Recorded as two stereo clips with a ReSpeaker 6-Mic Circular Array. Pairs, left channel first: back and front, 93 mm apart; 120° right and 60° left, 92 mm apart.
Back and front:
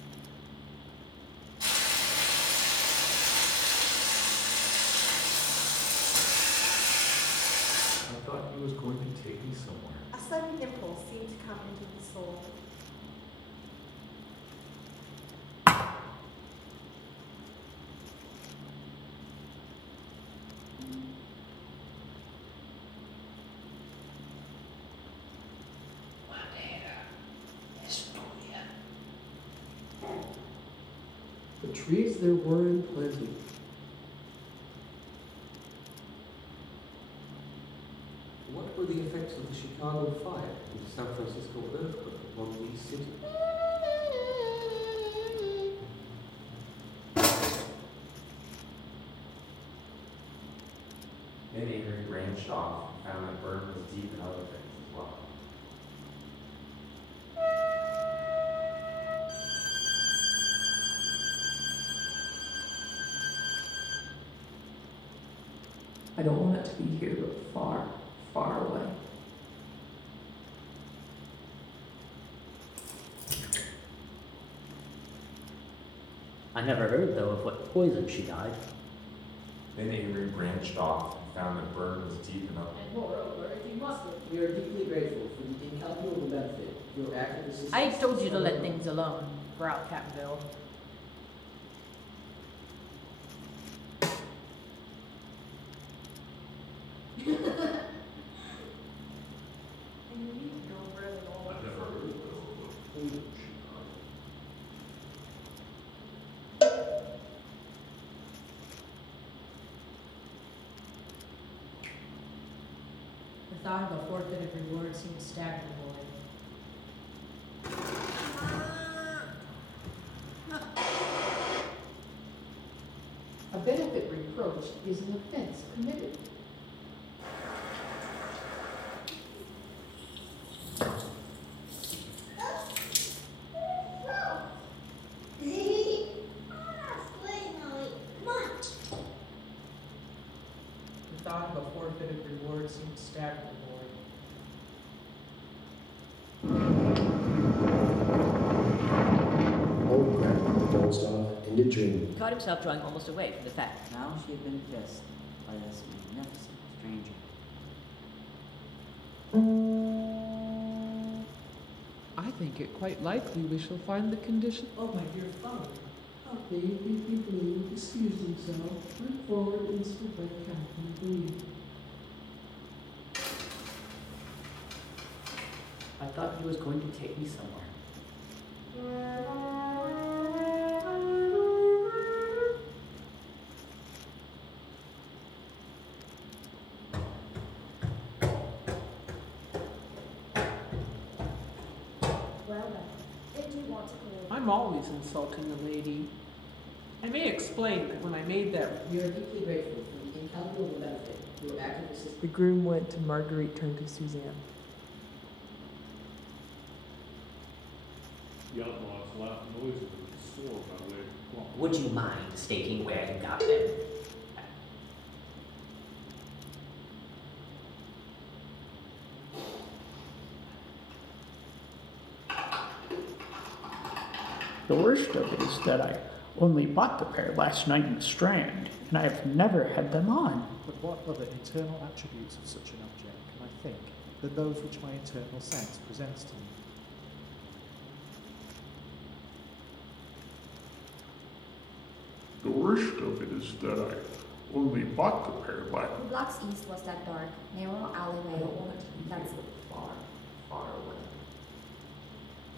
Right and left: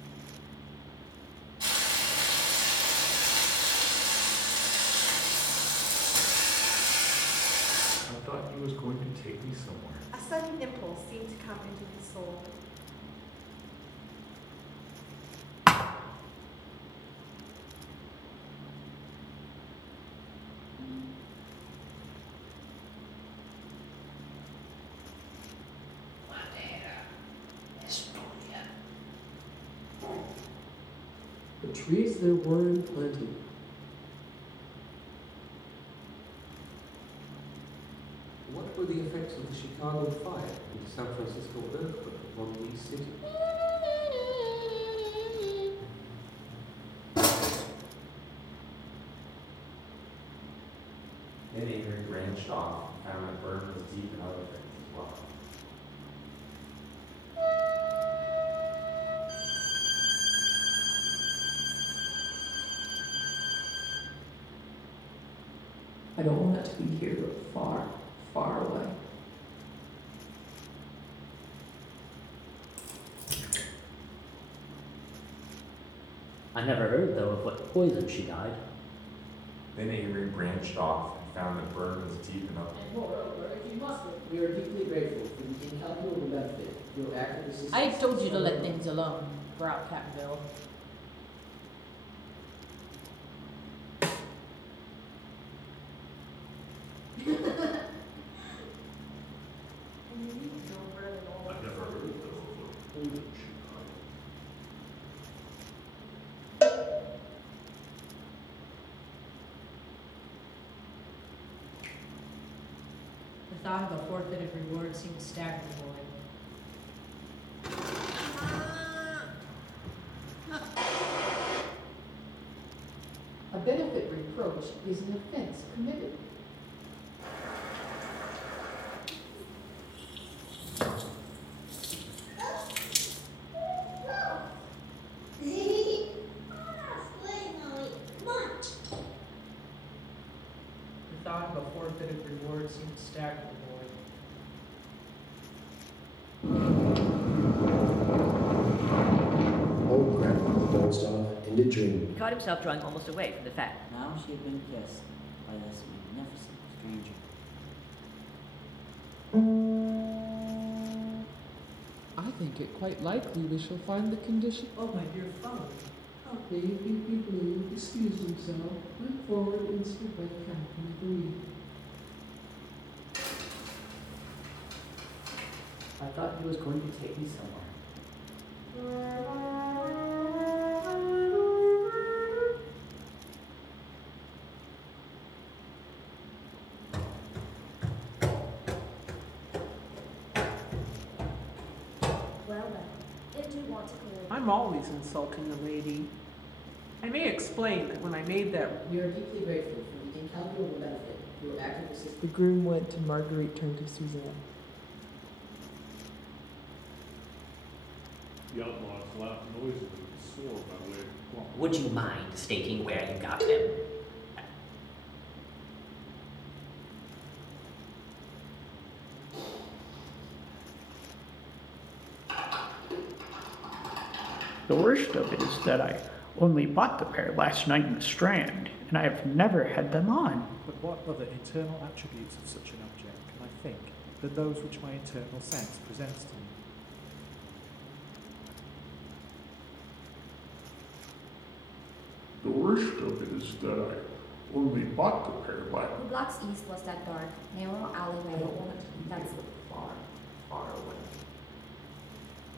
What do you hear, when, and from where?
1.6 s frying: 35° left, 2.5 m
8.1 s a man speaking: 140° left, 2 m
10.1 s a woman speaking: 140° left, 1.4 m
15.7 s a thud: 15° right, 0.5 m
20.8 s a ringtone: 55° left, 4 m
26.3 s whispering: 15° left, 3 m
30.0 s breathing: 85° left, 3.5 m
31.6 s a woman speaking: 75° right, 2.5 m
38.5 s a man speaking: 155° right, 1.8 m
43.2 s singing: 135° right, 0.6 m
45.8 s a pop: 105° right, 0.9 m
51.5 s a man speaking: 45° left, 3.5 m
57.4 s a trumpet: 65° left, 0.6 m
59.3 s a violin: 165° right, 1.0 m
66.2 s a woman speaking: 115° right, 1.6 m
72.8 s a crack: 120° left, 1.5 m
76.5 s a man speaking: 75° right, 0.7 m
79.8 s a man speaking: 5° left, 2.5 m
82.8 s a woman speaking: 40° left, 4.5 m
84.2 s a man speaking: 45° left, 4.5 m
87.7 s a woman speaking: 70° left, 0.8 m
94.0 s a snare drum: 130° left, 0.6 m
97.2 s laughter: 10° left, 2.5 m
100.1 s a woman speaking: 60° right, 3.5 m
101.5 s a man speaking: 30° right, 3.5 m
106.6 s a cowbell: 175° left, 1.0 m
111.8 s a finger snap: 20° left, 1.9 m
113.5 s a woman speaking: 35° right, 2.5 m
117.6 s laughter: 135° left, 0.7 m
120.8 s a drawer: 155° right, 1.7 m
123.5 s a woman speaking: 35° left, 4.5 m
127.2 s boiling: 20° left, 3.5 m
129.1 s crushing: 155° left, 1.5 m
132.4 s a child speaking: 70° left, 3 m
138.6 s a gunshot: 125° left, 2 m
141.1 s a woman speaking: 45° right, 2.5 m
146.4 s snoring: 100° right, 1.0 m
149.9 s a man speaking: 160° right, 2.5 m
152.1 s a man speaking: 170° left, 0.6 m
153.9 s a man speaking: 125° right, 1.2 m
159.3 s a guitar: 30° left, 3 m
162.2 s a woman speaking: 80° left, 0.6 m
164.8 s a man speaking: 5° left, 3 m
166.5 s a woman speaking: 45° right, 2.5 m
173.1 s a crack: 95° left, 3 m
176.0 s a man speaking: 95° left, 2 m
178.7 s a flute: 20° left, 4 m
186.9 s running footsteps: 145° left, 1.1 m; by 192.2 s 25° right, 3 m
192.4 s a woman speaking: 35° right, 3 m
194.3 s a woman speaking: 5° right, 0.9 m
198.9 s a man speaking: 25° left, 3.5 m
202.2 s a woman speaking: 125° right, 0.5 m
208.5 s a man speaking: 10° right, 0.8 m
211.5 s a man speaking: 30° right, 2 m
213.4 s a cowbell: 40° left, 1.5 m
219.3 s typing on a keyboard: 70° left, 3.5 m
224.7 s a man speaking: 165° left, 0.5 m
230.7 s a man speaking: 5° left, 0.6 m
235.5 s a finger snap: 80° left, 2.5 m
242.4 s a man speaking: 85° left, 1.2 m
246.0 s a woman speaking: 55° right, 1.3 m
248.3 s a woman speaking: 50° right, 4.5 m